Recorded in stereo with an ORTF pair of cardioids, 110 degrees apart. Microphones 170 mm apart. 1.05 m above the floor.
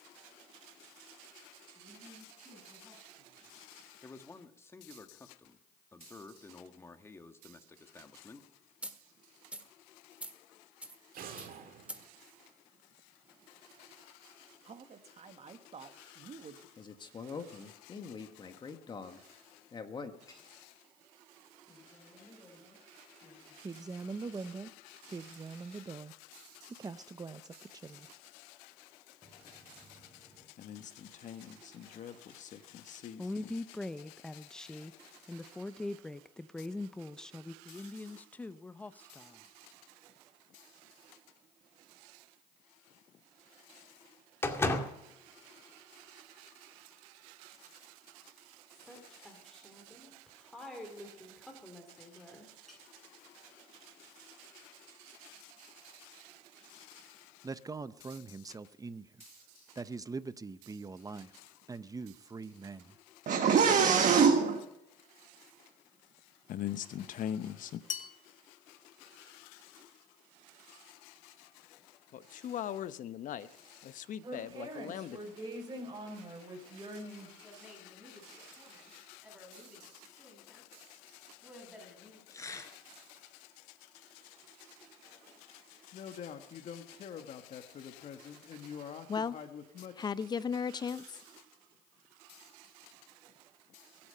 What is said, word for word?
There was one singular custom observed in old Marheyo's domestic establishment. All the time I thought you would... As it swung open, in leaped my great dog, at once. He examined the window, he examined the door, he cast a glance up the chimney. An instantaneous and dreadful sickness seized Only me. Be brave, added she, and before daybreak the brazen bulls shall be... The Indians, too, were hostile. Such a shabby, tired-looking couple as they were. Let God throne himself in you, that his liberty be your life, and you free men. An instantaneous... About two hours in the night, a sweet her babe like a lamb... Were gazing on her with yearning... The maid knew the opponent, ever alluding to killing her. Would have been a No doubt you don't care about that for the present, and you are occupied well, with much... Well, had he given her a chance?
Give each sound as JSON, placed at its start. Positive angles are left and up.
{"t": 1.8, "sound": "a woman speaking", "azimuth_deg": -5, "distance_m": 8.5}
{"t": 4.0, "sound": "a man speaking", "azimuth_deg": 15, "distance_m": 1.6}
{"t": 8.8, "sound": "a dropped coin", "azimuth_deg": -10, "distance_m": 1.4}
{"t": 11.1, "sound": "an explosion", "azimuth_deg": -65, "distance_m": 2.0}
{"t": 14.7, "sound": "a man speaking", "azimuth_deg": -45, "distance_m": 1.5}
{"t": 16.8, "sound": "a man speaking", "azimuth_deg": 30, "distance_m": 1.7}
{"t": 20.2, "sound": "a clink", "azimuth_deg": 20, "distance_m": 7.5}
{"t": 21.7, "sound": "a woman speaking", "azimuth_deg": 10, "distance_m": 6.0}
{"t": 23.6, "sound": "a woman speaking", "azimuth_deg": -25, "distance_m": 0.6}
{"t": 29.2, "sound": "footsteps", "azimuth_deg": 0, "distance_m": 6.0}
{"t": 30.6, "sound": "a man speaking", "azimuth_deg": 50, "distance_m": 1.3}
{"t": 33.2, "sound": "a woman speaking", "azimuth_deg": 5, "distance_m": 0.5}
{"t": 37.6, "sound": "a woman speaking", "azimuth_deg": 10, "distance_m": 0.9}
{"t": 44.4, "sound": "a door slam", "azimuth_deg": 15, "distance_m": 2.0}
{"t": 48.7, "sound": "a woman speaking", "azimuth_deg": 0, "distance_m": 3.0}
{"t": 52.6, "sound": "a clink", "azimuth_deg": 0, "distance_m": 9.0}
{"t": 57.4, "sound": "a man speaking", "azimuth_deg": -20, "distance_m": 0.6}
{"t": 63.3, "sound": "a scream", "azimuth_deg": -55, "distance_m": 1.5}
{"t": 66.5, "sound": "a man speaking", "azimuth_deg": 55, "distance_m": 0.7}
{"t": 67.9, "sound": "a bell", "azimuth_deg": 55, "distance_m": 1.5}
{"t": 72.1, "sound": "a man speaking", "azimuth_deg": 55, "distance_m": 0.9}
{"t": 74.2, "sound": "a woman speaking", "azimuth_deg": -25, "distance_m": 5.0}
{"t": 77.4, "sound": "a woman speaking", "azimuth_deg": -5, "distance_m": 10.0}
{"t": 82.3, "sound": "tearing paper", "azimuth_deg": 20, "distance_m": 3.0}
{"t": 85.9, "sound": "a man speaking", "azimuth_deg": 50, "distance_m": 1.5}
{"t": 89.1, "sound": "a woman speaking", "azimuth_deg": 25, "distance_m": 0.6}